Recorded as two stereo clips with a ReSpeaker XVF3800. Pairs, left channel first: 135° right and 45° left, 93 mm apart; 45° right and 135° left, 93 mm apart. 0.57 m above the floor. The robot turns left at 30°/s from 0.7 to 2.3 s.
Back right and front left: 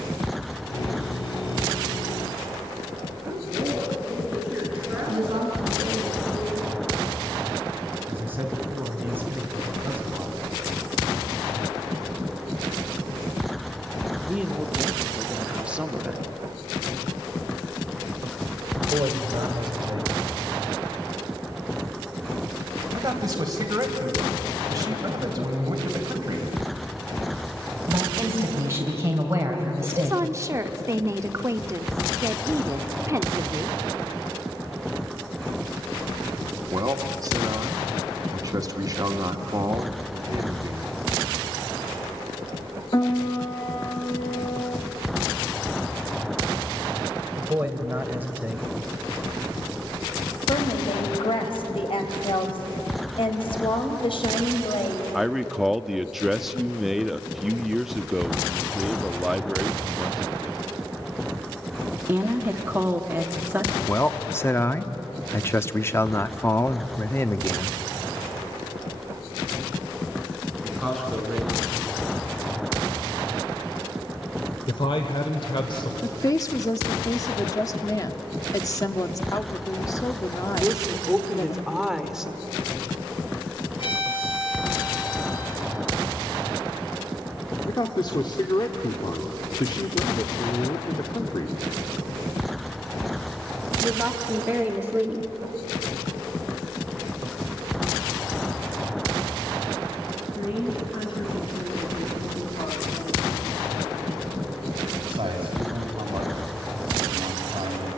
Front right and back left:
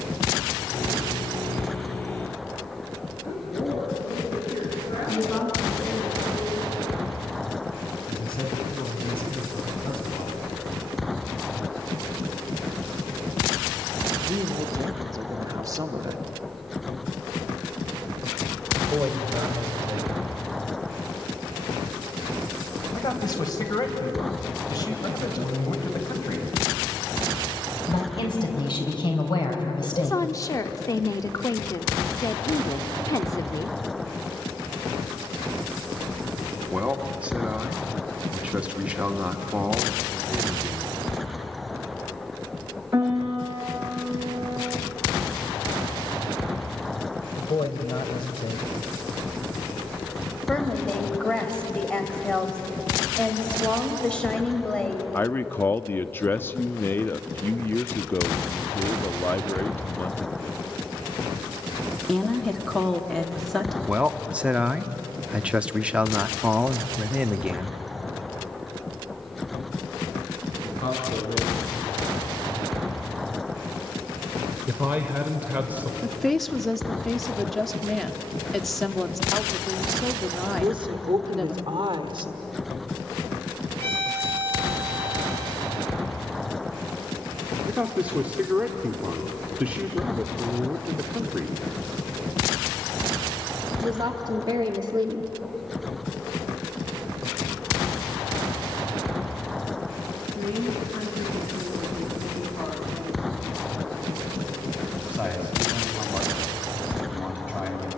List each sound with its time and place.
3.2 s a woman speaking: 30° right, 8 m
5.1 s a woman speaking: 20° left, 7.5 m
8.1 s a man speaking: 25° right, 3.5 m
14.2 s a woman speaking: 120° left, 1.2 m
18.7 s a man speaking: 75° left, 1.6 m
22.9 s a man speaking: 5° right, 3.5 m
27.9 s a woman speaking: 15° right, 4 m
29.8 s a woman speaking: 5° right, 1.1 m
36.7 s a man speaking: 65° left, 1.5 m
42.9 s a piano: 165° right, 3 m
47.3 s a man speaking: 25° right, 2 m
50.5 s a woman speaking: 125° right, 3 m
55.1 s a man speaking: 40° right, 0.6 m
62.1 s a woman speaking: 40° left, 1.2 m
63.9 s a man speaking: 165° right, 0.8 m
70.6 s a man speaking: 45° right, 6 m
74.7 s a man speaking: 155° right, 1.7 m
76.0 s a woman speaking: 135° right, 1.1 m
80.5 s a woman speaking: 130° left, 1.5 m
83.8 s a violin: 110° right, 5.5 m
87.7 s a man speaking: 155° right, 1.2 m
93.8 s a woman speaking: 120° left, 1.6 m
100.3 s a woman speaking: 105° right, 3.5 m
105.1 s a man speaking: 25° left, 3 m